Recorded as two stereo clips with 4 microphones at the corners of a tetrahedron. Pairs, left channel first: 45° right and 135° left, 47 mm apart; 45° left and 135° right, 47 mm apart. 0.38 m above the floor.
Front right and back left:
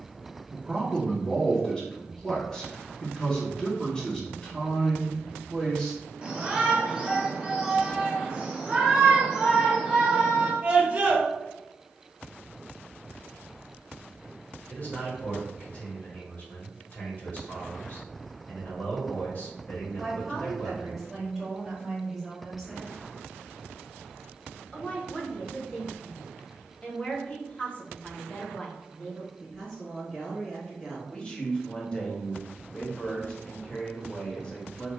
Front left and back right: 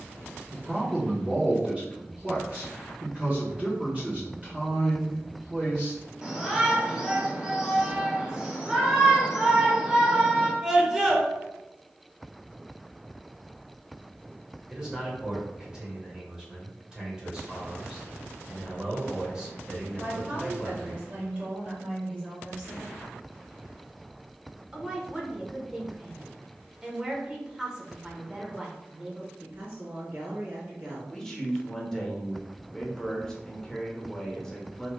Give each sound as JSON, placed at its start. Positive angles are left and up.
{"t": 0.5, "sound": "a man speaking", "azimuth_deg": -110, "distance_m": 1.7}
{"t": 6.2, "sound": "a shout", "azimuth_deg": 170, "distance_m": 1.1}
{"t": 10.6, "sound": "a scream", "azimuth_deg": 160, "distance_m": 0.9}
{"t": 14.7, "sound": "a man speaking", "azimuth_deg": -70, "distance_m": 1.6}
{"t": 20.0, "sound": "a woman speaking", "azimuth_deg": -140, "distance_m": 1.7}
{"t": 24.7, "sound": "a woman speaking", "azimuth_deg": -70, "distance_m": 0.9}
{"t": 29.4, "sound": "a man speaking", "azimuth_deg": -115, "distance_m": 1.6}
{"t": 31.1, "sound": "a man speaking", "azimuth_deg": -15, "distance_m": 0.9}